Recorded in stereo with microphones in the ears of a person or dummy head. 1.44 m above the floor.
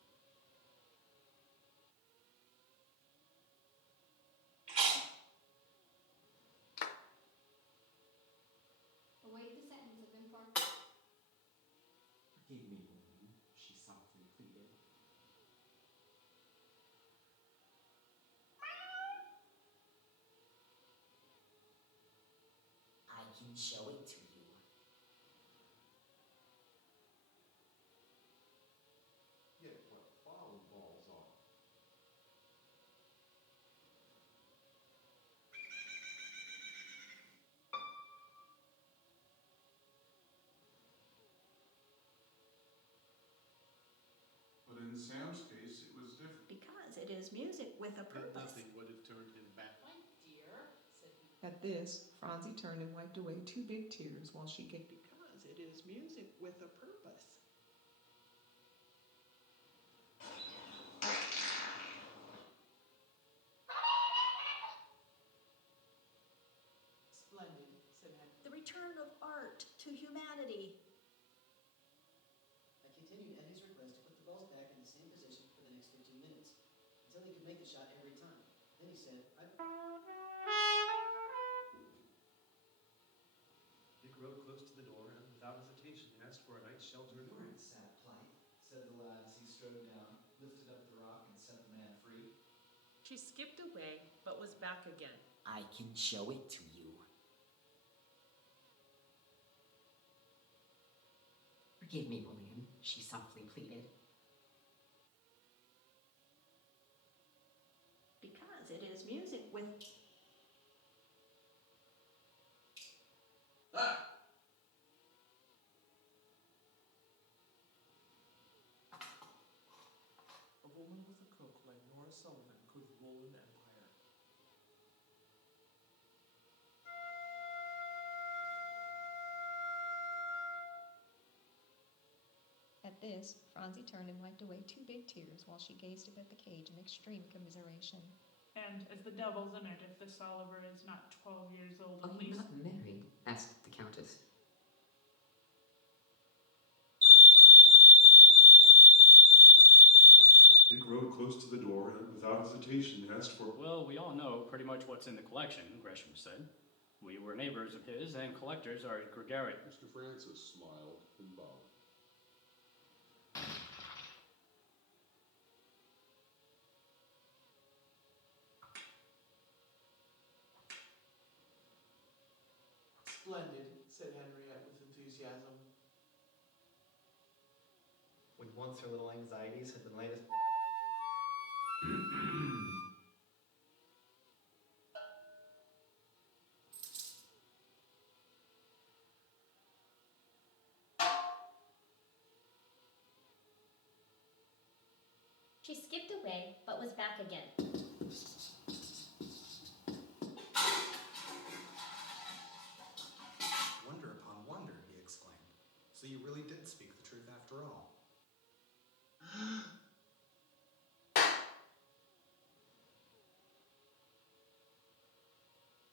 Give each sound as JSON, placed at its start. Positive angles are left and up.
{"t": 4.7, "sound": "chewing", "side_deg": -40, "distance_m": 1.4}
{"t": 6.8, "sound": "a clap", "side_deg": 50, "distance_m": 0.5}
{"t": 9.2, "sound": "a woman speaking", "side_deg": -25, "distance_m": 1.7}
{"t": 10.6, "sound": "breaking glass", "side_deg": 10, "distance_m": 1.4}
{"t": 12.4, "sound": "a woman speaking", "side_deg": -55, "distance_m": 0.9}
{"t": 18.6, "sound": "a cat meowing", "side_deg": -5, "distance_m": 0.9}
{"t": 23.1, "sound": "a man speaking", "side_deg": -45, "distance_m": 3.0}
{"t": 29.6, "sound": "a man speaking", "side_deg": 45, "distance_m": 2.0}
{"t": 35.5, "sound": "a bird", "side_deg": -55, "distance_m": 1.6}
{"t": 37.7, "sound": "a piano", "side_deg": 10, "distance_m": 0.8}
{"t": 44.7, "sound": "a man speaking", "side_deg": -60, "distance_m": 3.0}
{"t": 46.5, "sound": "a woman speaking", "side_deg": -75, "distance_m": 0.9}
{"t": 48.1, "sound": "a man speaking", "side_deg": -60, "distance_m": 0.9}
{"t": 49.8, "sound": "a woman speaking", "side_deg": -35, "distance_m": 4.0}
{"t": 51.4, "sound": "a woman speaking", "side_deg": -30, "distance_m": 0.7}
{"t": 54.9, "sound": "a woman speaking", "side_deg": -45, "distance_m": 1.0}
{"t": 60.2, "sound": "a bird", "side_deg": 45, "distance_m": 2.5}
{"t": 63.7, "sound": "a scream", "side_deg": -20, "distance_m": 2.5}
{"t": 67.1, "sound": "a woman speaking", "side_deg": -20, "distance_m": 2.0}
{"t": 68.4, "sound": "a woman speaking", "side_deg": 75, "distance_m": 0.9}
{"t": 72.8, "sound": "a man speaking", "side_deg": -30, "distance_m": 3.0}
{"t": 79.6, "sound": "a trumpet", "side_deg": -50, "distance_m": 0.7}
{"t": 81.7, "sound": "chewing", "side_deg": -30, "distance_m": 3.0}
{"t": 84.0, "sound": "a man speaking", "side_deg": -5, "distance_m": 1.7}
{"t": 87.0, "sound": "a man speaking", "side_deg": -15, "distance_m": 3.5}
{"t": 93.0, "sound": "a woman speaking", "side_deg": -70, "distance_m": 0.6}
{"t": 95.5, "sound": "a man speaking", "side_deg": -35, "distance_m": 0.5}
{"t": 101.8, "sound": "a woman speaking", "side_deg": 5, "distance_m": 1.1}
{"t": 108.2, "sound": "a woman speaking", "side_deg": -15, "distance_m": 1.6}
{"t": 109.8, "sound": "dripping", "side_deg": -20, "distance_m": 3.5}
{"t": 113.7, "sound": "a shout", "side_deg": -15, "distance_m": 2.0}
{"t": 118.9, "sound": "scissors", "side_deg": 0, "distance_m": 0.9}
{"t": 120.6, "sound": "a woman speaking", "side_deg": -70, "distance_m": 1.2}
{"t": 126.8, "sound": "a flute", "side_deg": 60, "distance_m": 1.4}
{"t": 132.8, "sound": "a woman speaking", "side_deg": 35, "distance_m": 0.5}
{"t": 138.6, "sound": "a woman speaking", "side_deg": 30, "distance_m": 1.0}
{"t": 142.0, "sound": "a man speaking", "side_deg": 65, "distance_m": 0.8}
{"t": 147.0, "sound": "a fire alarm", "side_deg": -45, "distance_m": 1.3}
{"t": 150.7, "sound": "a man speaking", "side_deg": 40, "distance_m": 1.9}
{"t": 153.6, "sound": "a man speaking", "side_deg": 10, "distance_m": 0.6}
{"t": 159.6, "sound": "a man speaking", "side_deg": -30, "distance_m": 0.7}
{"t": 163.3, "sound": "an explosion", "side_deg": 20, "distance_m": 0.5}
{"t": 168.6, "sound": "a crack", "side_deg": -65, "distance_m": 1.2}
{"t": 173.1, "sound": "a woman speaking", "side_deg": -35, "distance_m": 3.0}
{"t": 178.4, "sound": "a man speaking", "side_deg": 45, "distance_m": 1.5}
{"t": 180.3, "sound": "a flute", "side_deg": -30, "distance_m": 1.6}
{"t": 181.8, "sound": "throat clearing", "side_deg": -65, "distance_m": 2.0}
{"t": 184.9, "sound": "a bell", "side_deg": -55, "distance_m": 1.7}
{"t": 186.7, "sound": "a dropped coin", "side_deg": -30, "distance_m": 1.6}
{"t": 191.0, "sound": "dishes clattering", "side_deg": 40, "distance_m": 0.9}
{"t": 195.6, "sound": "a woman speaking", "side_deg": 30, "distance_m": 0.9}
{"t": 197.6, "sound": "writing", "side_deg": 35, "distance_m": 0.7}
{"t": 200.4, "sound": "dishes clattering", "side_deg": 5, "distance_m": 1.3}
{"t": 203.8, "sound": "a man speaking", "side_deg": -85, "distance_m": 1.6}
{"t": 209.2, "sound": "a gasp", "side_deg": -5, "distance_m": 0.9}
{"t": 211.2, "sound": "a clap", "side_deg": 50, "distance_m": 0.5}